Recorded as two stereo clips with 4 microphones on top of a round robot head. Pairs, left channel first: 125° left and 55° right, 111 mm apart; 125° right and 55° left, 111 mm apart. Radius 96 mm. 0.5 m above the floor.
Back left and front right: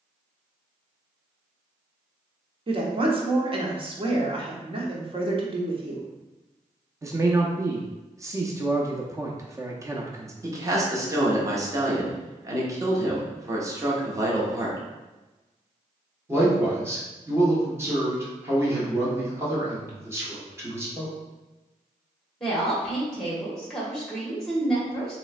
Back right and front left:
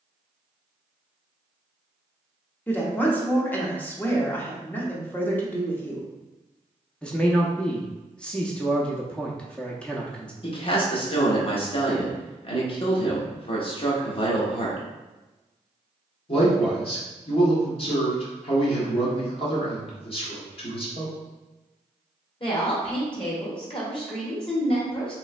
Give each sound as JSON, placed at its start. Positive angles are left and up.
{"t": 2.7, "sound": "a woman speaking", "azimuth_deg": -55, "distance_m": 1.1}
{"t": 7.0, "sound": "a man speaking", "azimuth_deg": -55, "distance_m": 0.7}
{"t": 10.4, "sound": "a man speaking", "azimuth_deg": -110, "distance_m": 1.1}
{"t": 16.3, "sound": "a man speaking", "azimuth_deg": -120, "distance_m": 1.7}
{"t": 22.4, "sound": "a woman speaking", "azimuth_deg": -145, "distance_m": 1.6}